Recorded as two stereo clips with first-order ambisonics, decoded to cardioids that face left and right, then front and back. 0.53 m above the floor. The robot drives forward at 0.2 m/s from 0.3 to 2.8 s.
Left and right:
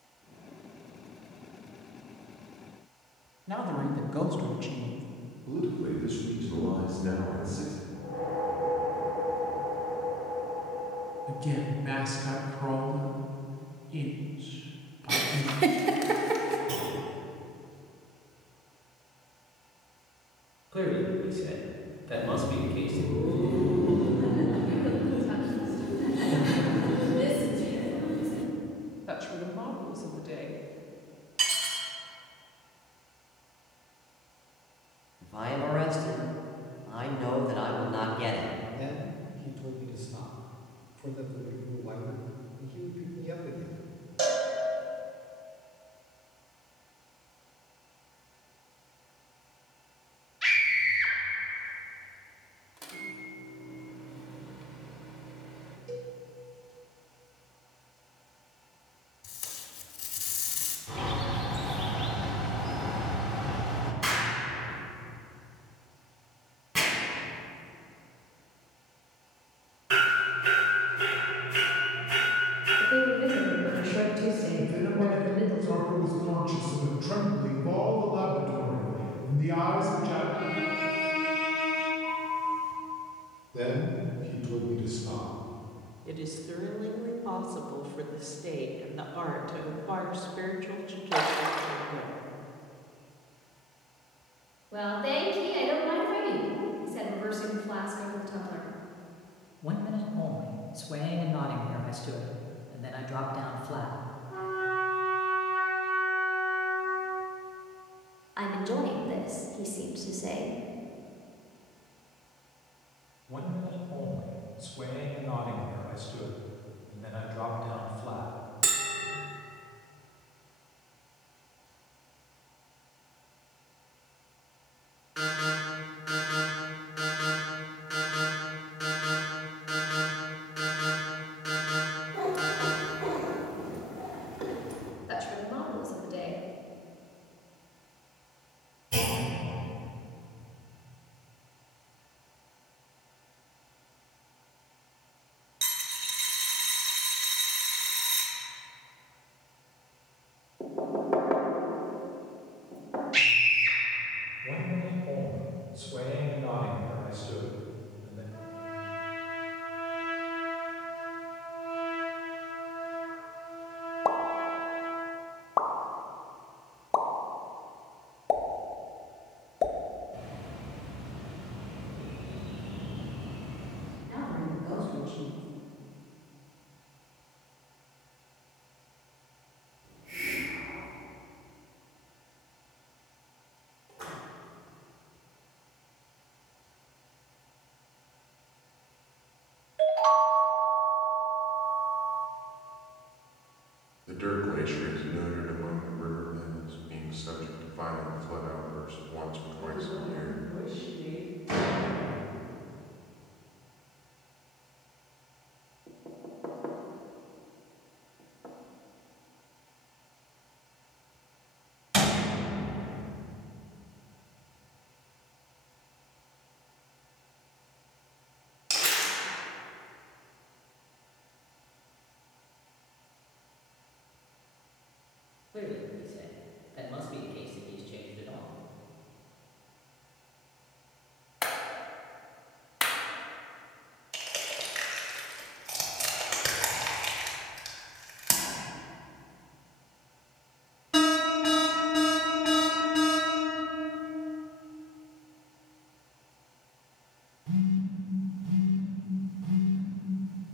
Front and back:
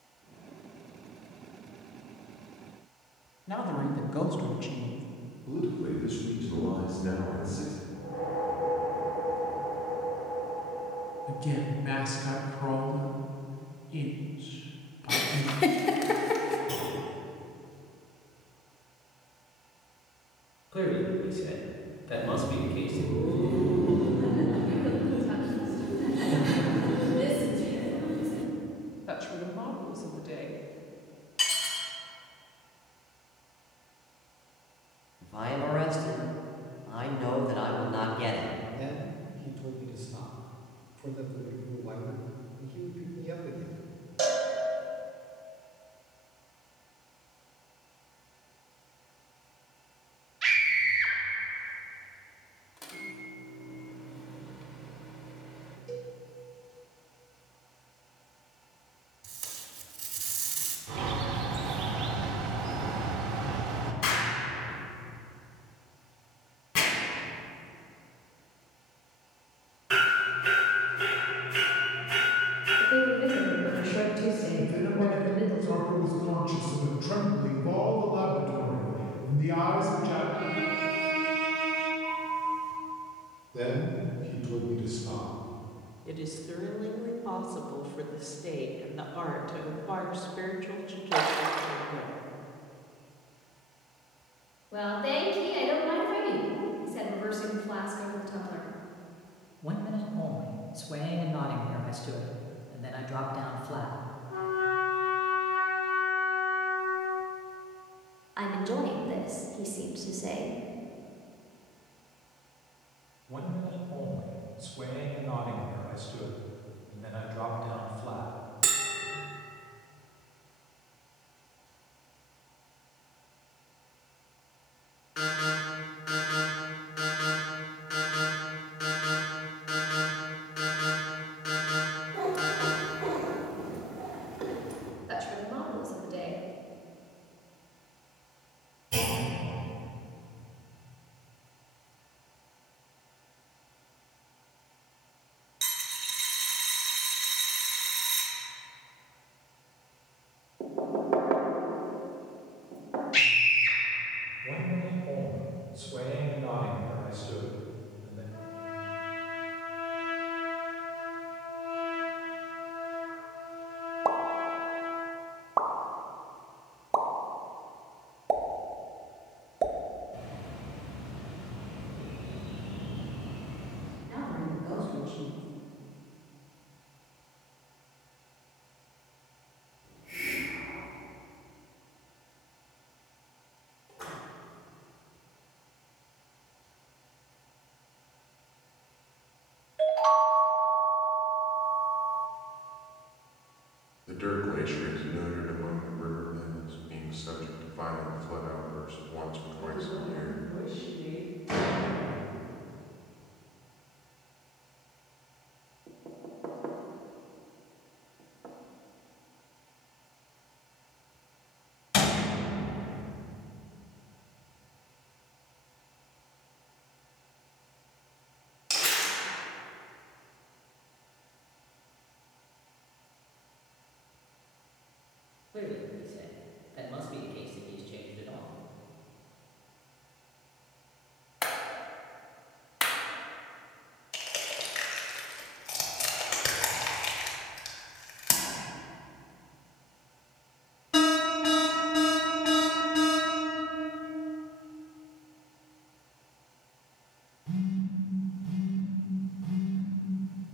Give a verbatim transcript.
Now they're in the ghost routine. Politically, this regionalized now at six. Again, mascot crawling inch by inch. Clearly, he said, that must be the case. Such were the models of the day. If I am arrested, I know that I will not get it. Then he told me to stop. For that the ring grew wider, and he would pick me up again. Trembling of all the laboratory in the eyes of Jack. Then he told me to stop. It is thrillingly possible for the state and the art to acquire spiritual traditions. Well, thank you. I don't mind fighting, he said, reversing the flask over the tumbler. One minute only, swaying and nodding where I stood, and then I dropped down flat. I'm enjoying this, he seemed to say. One minute only, swaying and nodding where I stood, and then I dropped down flat. Such were the models of the day. Swaying and nodding where I stood, and then now we're in the ghost routine. The dirt glacier is noted among the riverbed as being subject to violent flood outbursts once or twice a year. Clearly, he said, that must be the case if he's changed at all.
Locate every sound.
3.5 s a woman speaking: 30° right, 0.8 m
5.5 s a man speaking: 65° right, 1.0 m
7.9 s a whoosh: 110° right, 2 m
11.3 s a woman speaking: 30° right, 1.1 m
15.1 s a giggle: 60° right, 0.6 m
16.7 s a clunk: 75° right, 0.5 m
20.7 s a man speaking: 50° right, 1.5 m
22.1 s laughter: 160° right, 0.6 m
29.1 s a woman speaking: 10° left, 0.7 m
31.4 s dishes clattering: 70° right, 0.7 m
35.2 s a man speaking: straight ahead, 0.8 m
38.8 s a man speaking: 140° right, 1.6 m
44.2 s a cowbell: 130° right, 2.5 m
50.4 s a scream: 160° right, 0.6 m
52.8 s a microwave: 75° right, 0.6 m
55.9 s a cowbell: 105° right, 1.4 m
59.2 s tape being pulled: 140° left, 0.8 m
60.9 s a bird: 160° right, 0.6 m
64.0 s an explosion: 20° right, 1.1 m
69.9 s hammering: 110° right, 1.4 m
72.8 s a woman speaking: 55° right, 1.2 m
74.6 s a man speaking: 20° right, 2 m
80.3 s a violin: 175° right, 1.0 m
82.0 s a flute: 175° right, 1.1 m
83.5 s a man speaking: 120° right, 1.8 m
86.0 s a woman speaking: 90° right, 0.9 m
91.1 s a splash: 150° right, 0.6 m
94.7 s a woman speaking: 55° right, 1.9 m
99.6 s a man speaking: 45° left, 0.8 m
104.3 s a trumpet: 5° right, 0.9 m
108.4 s a woman speaking: 155° right, 0.7 m
113.3 s a man speaking: straight behind, 1.1 m
118.6 s a bell: 135° right, 0.6 m
125.2 s an alarm: 25° right, 2.0 m
132.1 s a cat meowing: 130° right, 1.0 m
135.1 s a woman speaking: 135° left, 1.1 m
138.9 s a clunk: 125° right, 2 m
145.6 s a dropped coin: 115° right, 0.8 m
150.6 s knocking: 160° right, 0.9 m
153.1 s a scream: 45° right, 2 m
154.4 s a man speaking: 135° right, 1.9 m
158.3 s a trumpet: 45° right, 1.8 m
164.1 s a pop: 140° left, 0.5 m
170.1 s a bird: 50° right, 2 m
174.1 s a woman speaking: 145° right, 1.8 m
179.8 s a hiss: 95° right, 1.5 m
183.9 s a splash: 85° right, 2 m
189.8 s a chime: 115° right, 0.5 m
194.1 s a man speaking: 75° right, 1.4 m
199.6 s a woman speaking: 25° right, 2 m
201.5 s a door slam: 90° right, 2.5 m
205.9 s knocking: 150° right, 0.6 m
211.9 s a gunshot: 40° right, 1.1 m
218.7 s crumpling: 85° right, 2 m
225.5 s a man speaking: 135° right, 1.3 m
231.4 s a clap: 15° left, 0.8 m
234.1 s crushing: 40° right, 0.9 m
240.9 s an alarm: 20° right, 1.1 m
247.5 s a phone buzzing: 85° right, 0.7 m